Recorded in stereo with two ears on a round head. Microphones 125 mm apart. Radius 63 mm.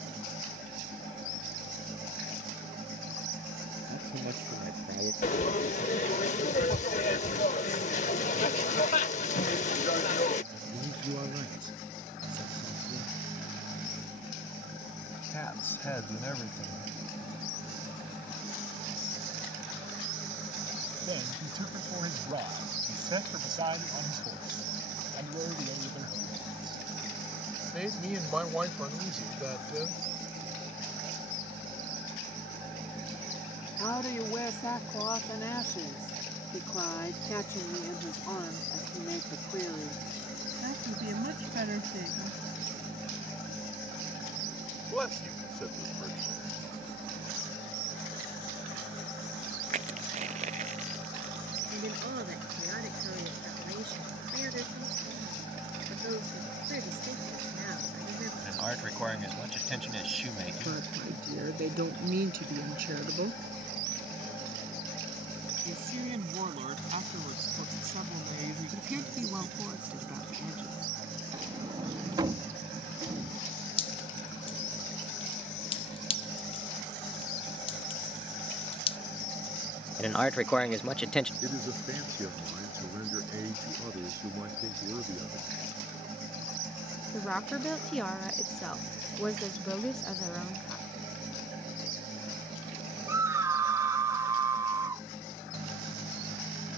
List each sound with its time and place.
3.9 s a man speaking: 80° right
5.2 s frying: 55° left (ahead or behind)
10.5 s a man speaking: 35° right (ahead or behind)
15.3 s a man speaking: 15° left (ahead or behind)
21.1 s a man speaking: 35° right (ahead or behind)
27.7 s a woman speaking: 5° right (ahead or behind)
33.8 s a woman speaking: 20° left (ahead or behind)
40.6 s a woman speaking: 70° right (ahead or behind)
44.9 s a man speaking: 5° left (ahead or behind)
49.7 s crushing: 50° right (ahead or behind)
51.7 s a woman speaking: 70° right (ahead or behind)
58.4 s a man speaking: centre (ahead or behind)
60.6 s a woman speaking: 75° right (ahead or behind)
65.6 s a woman speaking: 45° right (ahead or behind)
68.7 s a woman speaking: 10° right (ahead or behind)
71.3 s a sliding door: 25° right (ahead or behind)
73.8 s dripping: 40° left (ahead or behind)
80.0 s a man speaking: 5° left (ahead or behind)
81.4 s a man speaking: 20° right (ahead or behind)
87.1 s a woman speaking: 5° left (ahead or behind)
93.1 s a scream: 20° right (ahead or behind)